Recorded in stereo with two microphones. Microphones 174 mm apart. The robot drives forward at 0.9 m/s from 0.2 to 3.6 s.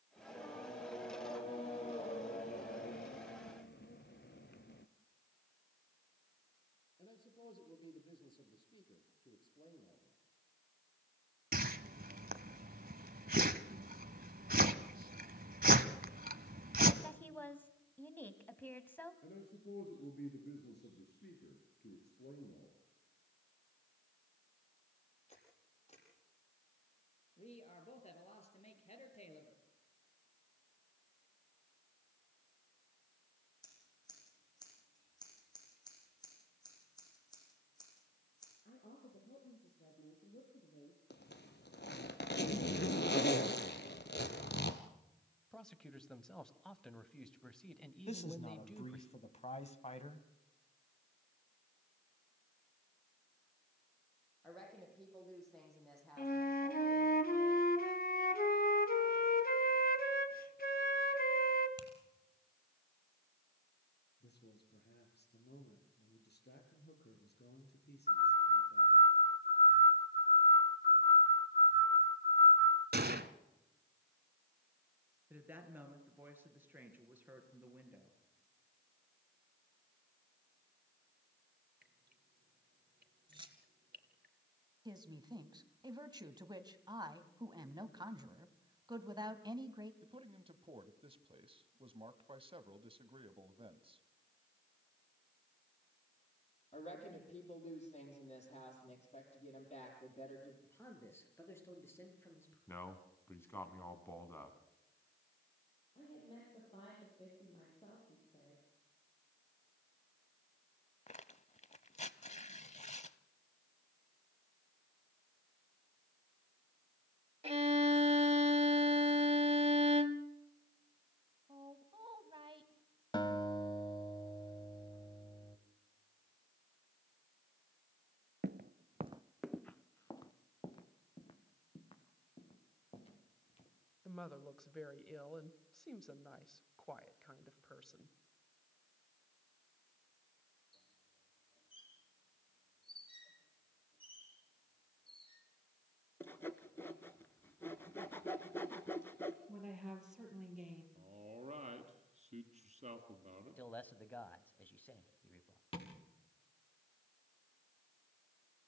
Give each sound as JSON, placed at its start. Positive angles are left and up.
{"t": 0.2, "sound": "singing", "side_deg": 20, "distance_m": 3.5}
{"t": 7.0, "sound": "a man speaking", "side_deg": 30, "distance_m": 4.5}
{"t": 11.5, "sound": "a whoosh", "side_deg": -55, "distance_m": 1.0}
{"t": 17.0, "sound": "a woman speaking", "side_deg": 10, "distance_m": 1.6}
{"t": 19.2, "sound": "a man speaking", "side_deg": 75, "distance_m": 4.0}
{"t": 25.3, "sound": "a camera shutter", "side_deg": 40, "distance_m": 7.5}
{"t": 27.4, "sound": "a man speaking", "side_deg": 40, "distance_m": 3.5}
{"t": 33.6, "sound": "scissors", "side_deg": 25, "distance_m": 9.5}
{"t": 38.6, "sound": "a woman speaking", "side_deg": 70, "distance_m": 5.0}
{"t": 41.1, "sound": "a zipper", "side_deg": 80, "distance_m": 1.6}
{"t": 45.5, "sound": "a man speaking", "side_deg": 5, "distance_m": 1.2}
{"t": 48.1, "sound": "a man speaking", "side_deg": 40, "distance_m": 1.7}
{"t": 54.4, "sound": "a woman speaking", "side_deg": 5, "distance_m": 9.0}
{"t": 56.2, "sound": "a flute", "side_deg": 60, "distance_m": 1.5}
{"t": 61.8, "sound": "a finger snap", "side_deg": -25, "distance_m": 6.0}
{"t": 64.2, "sound": "a man speaking", "side_deg": 75, "distance_m": 5.0}
{"t": 68.1, "sound": "a siren", "side_deg": 50, "distance_m": 6.0}
{"t": 72.9, "sound": "a gunshot", "side_deg": -70, "distance_m": 1.1}
{"t": 75.3, "sound": "a woman speaking", "side_deg": -10, "distance_m": 4.5}
{"t": 81.8, "sound": "dripping", "side_deg": -65, "distance_m": 1.2}
{"t": 83.3, "sound": "keys jangling", "side_deg": -30, "distance_m": 2.5}
{"t": 84.8, "sound": "a woman speaking", "side_deg": -25, "distance_m": 1.7}
{"t": 90.0, "sound": "a man speaking", "side_deg": -30, "distance_m": 1.4}
{"t": 96.7, "sound": "a woman speaking", "side_deg": 40, "distance_m": 8.0}
{"t": 100.6, "sound": "a man speaking", "side_deg": 15, "distance_m": 5.0}
{"t": 102.7, "sound": "a man speaking", "side_deg": 15, "distance_m": 2.5}
{"t": 106.0, "sound": "a woman speaking", "side_deg": 30, "distance_m": 8.0}
{"t": 111.1, "sound": "tearing paper", "side_deg": 45, "distance_m": 0.6}
{"t": 117.4, "sound": "a violin", "side_deg": -35, "distance_m": 1.2}
{"t": 121.5, "sound": "a woman speaking", "side_deg": -30, "distance_m": 1.7}
{"t": 123.1, "sound": "a guitar", "side_deg": 25, "distance_m": 1.3}
{"t": 128.4, "sound": "footsteps", "side_deg": -75, "distance_m": 0.7}
{"t": 134.1, "sound": "a woman speaking", "side_deg": 0, "distance_m": 0.9}
{"t": 140.7, "sound": "a squeak", "side_deg": 30, "distance_m": 5.5}
{"t": 146.2, "sound": "sawing", "side_deg": 15, "distance_m": 1.2}
{"t": 149.5, "sound": "a woman speaking", "side_deg": -5, "distance_m": 7.0}
{"t": 150.9, "sound": "a man speaking", "side_deg": -40, "distance_m": 2.5}
{"t": 153.6, "sound": "a man speaking", "side_deg": 10, "distance_m": 1.2}
{"t": 155.7, "sound": "tapping", "side_deg": 30, "distance_m": 4.5}